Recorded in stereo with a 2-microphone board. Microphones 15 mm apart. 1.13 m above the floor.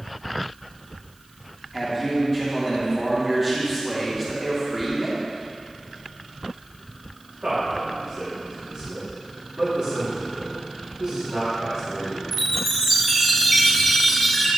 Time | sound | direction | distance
1.7 | a man speaking | 10° right (ahead or behind) | 2.5 m
7.4 | a man speaking | 60° right (ahead or behind) | 2.5 m
12.3 | a chime | 10° right (ahead or behind) | 1.6 m